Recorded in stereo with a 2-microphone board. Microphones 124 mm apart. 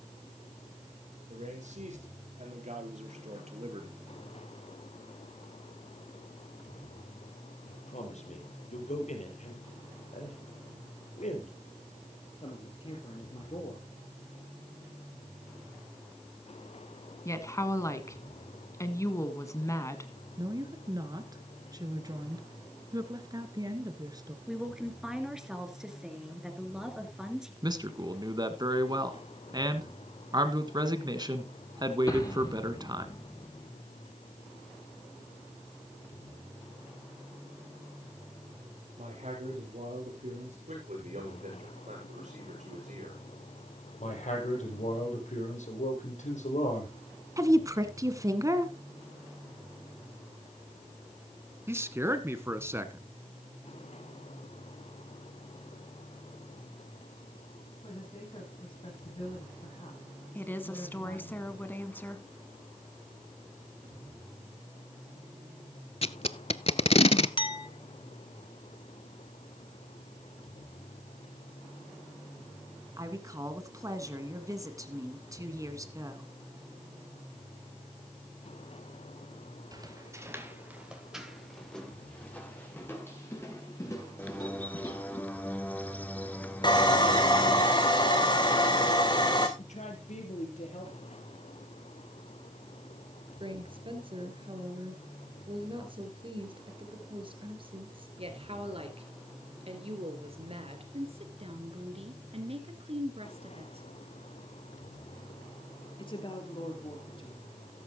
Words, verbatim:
The rain ceased, and the god was restored to liberty. Promise me, you'll go in it and uh, win. Some of the tampering is my goal. Yet how alike. And Yule was mad. No, you have not, she rejoined. You have left out the end of your story. We will confine ourselves to saying that the love of fun... Mister Gould knew that very well, and, armed with resignation, had waited for better time. My Hagrid and wild appearance... Quickly the young Mister clapped the receiver to his ear. My Hagrid and wild appearance awoke intense alarm. Have you pricked your finger? He scared me for a second. For the sake of respectability, perhaps. It is a story, Sarah would answer. I recall with pleasure your visit to me two years ago. Spencer, however, was not so pleased at the proposed absence. Yet how alike, and Yule was mad. Then sit down, Moody, and make a clean breast of it. It's about Lord Warburton.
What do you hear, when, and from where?
1.3 s a man speaking: 75° right (ahead or behind), 5.5 m; by 4.0 s 55° right (ahead or behind), 2 m
7.7 s a man speaking: 70° left (ahead or behind), 4 m
12.4 s a man speaking: 50° left (ahead or behind), 2.5 m
17.2 s a woman speaking: 25° left (ahead or behind), 1.4 m
20.4 s a woman speaking: 35° right (ahead or behind), 1.7 m
24.5 s a woman speaking: 5° right (ahead or behind), 2.5 m
27.6 s a man speaking: 35° right (ahead or behind), 1.4 m
32.1 s an explosion: 30° left (ahead or behind), 2 m
39.0 s a man speaking: 70° right (ahead or behind), 5 m
40.7 s a man speaking: 75° right (ahead or behind), 8 m
44.0 s a man speaking: 75° left (ahead or behind), 5.5 m
47.4 s a woman speaking: 25° right (ahead or behind), 1.2 m
51.7 s a man speaking: 20° right (ahead or behind), 1.2 m
57.8 s a woman speaking: 45° left (ahead or behind), 10 m
60.4 s a woman speaking: 15° left (ahead or behind), 1.1 m
66.0 s tape being pulled: 55° left (ahead or behind), 0.5 m
67.4 s a clink: 40° left (ahead or behind), 0.9 m
73.0 s a woman speaking: 30° right (ahead or behind), 1.5 m
79.7 s footsteps: 35° right (ahead or behind), 2.5 m; by 85.2 s 30° left (ahead or behind), 6 m
84.2 s a bird: 15° left (ahead or behind), 1.0 m
86.6 s sawing: 35° left (ahead or behind), 1.9 m
89.6 s a woman speaking: 70° left (ahead or behind), 3 m
93.4 s a woman speaking: 45° right (ahead or behind), 3 m
98.2 s a woman speaking: 50° right (ahead or behind), 3 m
100.9 s a woman speaking: 55° right (ahead or behind), 2 m
106.0 s a woman speaking: 40° left (ahead or behind), 3 m